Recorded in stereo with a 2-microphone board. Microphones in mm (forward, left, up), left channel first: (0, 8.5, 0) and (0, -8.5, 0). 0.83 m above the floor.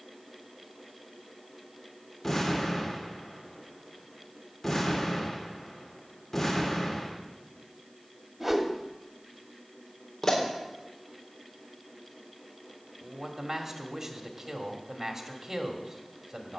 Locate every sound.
2.2 s an explosion: 15° left (ahead or behind), 3 m
8.4 s a whoosh: 20° right (ahead or behind), 1.4 m
10.2 s a pop: 25° left (ahead or behind), 3 m
13.0 s a man speaking: 35° right (ahead or behind), 1.9 m